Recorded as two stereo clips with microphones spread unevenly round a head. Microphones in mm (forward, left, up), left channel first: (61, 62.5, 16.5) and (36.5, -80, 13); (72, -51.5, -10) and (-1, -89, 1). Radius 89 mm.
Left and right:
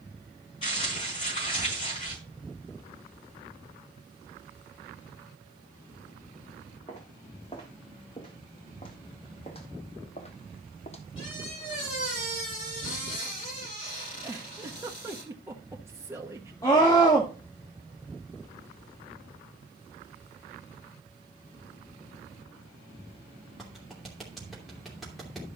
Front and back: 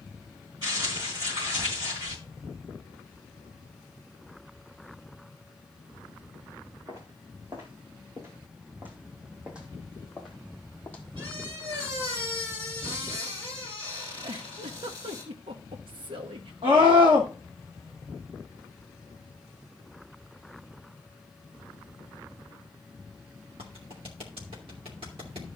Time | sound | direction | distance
0.6 | crumpling | 145° left | 4.5 m
6.9 | footsteps | 150° left | 3 m
11.2 | a squeak | 140° left | 5.5 m
14.2 | a giggle | 170° right | 1.2 m
16.6 | a scream | 150° left | 1.8 m
23.6 | a clap | 170° left | 3 m